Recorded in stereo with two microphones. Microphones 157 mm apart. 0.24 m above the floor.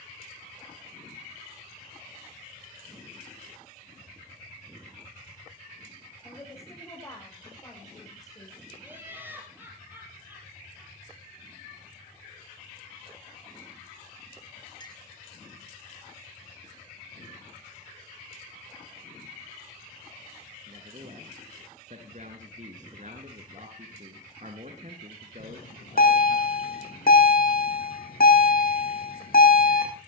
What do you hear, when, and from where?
6.2 s a woman speaking: 15° left (ahead or behind), 6.5 m; by 8.6 s 25° left (ahead or behind), 7.5 m
8.8 s laughter: 15° right (ahead or behind), 5.5 m
14.8 s a clink: 30° left (ahead or behind), 4 m
20.7 s a man speaking: 55° right (ahead or behind), 2.5 m
25.4 s a bell: 75° left (ahead or behind), 4.5 m